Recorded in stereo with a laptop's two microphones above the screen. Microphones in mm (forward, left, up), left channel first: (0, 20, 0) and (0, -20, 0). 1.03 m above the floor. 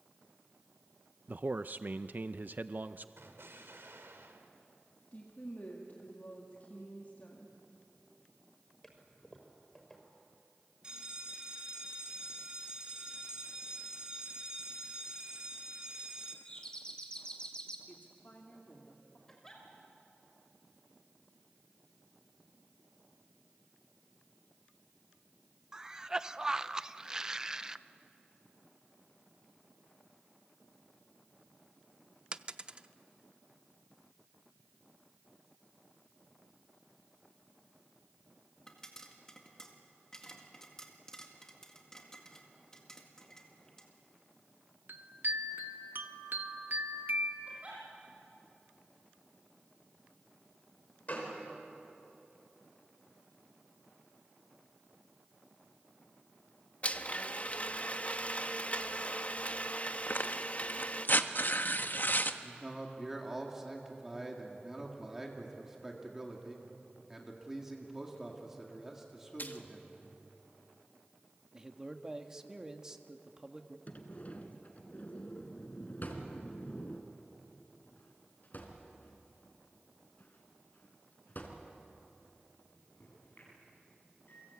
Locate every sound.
1.3 s a man speaking: 45° right (ahead or behind), 0.5 m
3.2 s an explosion: 85° right, 2 m
5.1 s a woman speaking: 45° left (ahead or behind), 2 m
8.8 s a toilet flushing: 10° left (ahead or behind), 6 m
10.8 s a bell: 25° right (ahead or behind), 2 m
16.4 s a doorbell: 20° left (ahead or behind), 2.5 m
17.9 s a woman speaking: 45° left (ahead or behind), 2 m
19.3 s a giggle: 10° left (ahead or behind), 3.5 m
25.7 s a cough: 15° right (ahead or behind), 0.7 m
32.3 s a dropped coin: 30° right (ahead or behind), 0.6 m
38.7 s a pop: 15° left (ahead or behind), 2 m
44.9 s a chime: 55° right (ahead or behind), 1.2 m
47.5 s a giggle: 35° right (ahead or behind), 7 m
51.1 s a gunshot: 40° left (ahead or behind), 5 m
56.8 s a blender: 35° left (ahead or behind), 1.1 m
60.1 s tearing paper: 55° left (ahead or behind), 1.1 m
62.4 s a man speaking: 10° right (ahead or behind), 2 m
69.4 s a splash: 55° left (ahead or behind), 1.7 m
71.5 s a man speaking: 15° right (ahead or behind), 1.6 m
73.9 s a sliding door: 35° left (ahead or behind), 1.8 m
76.0 s a thud: 45° left (ahead or behind), 4 m
82.7 s a microwave: 50° left (ahead or behind), 9.5 m